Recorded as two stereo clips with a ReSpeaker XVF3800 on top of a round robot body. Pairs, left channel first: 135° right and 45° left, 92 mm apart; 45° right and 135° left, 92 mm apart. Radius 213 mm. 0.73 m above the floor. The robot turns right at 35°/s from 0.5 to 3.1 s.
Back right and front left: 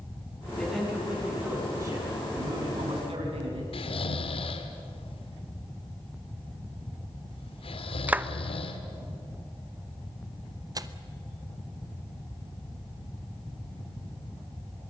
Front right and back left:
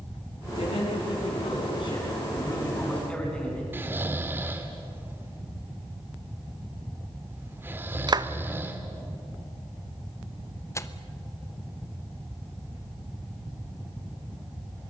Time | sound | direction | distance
0.6 | a man speaking | 55° right | 7.5 m
3.7 | snoring | 155° right | 0.9 m
8.1 | a clap | 115° left | 1.0 m
10.8 | tearing paper | 10° left | 1.2 m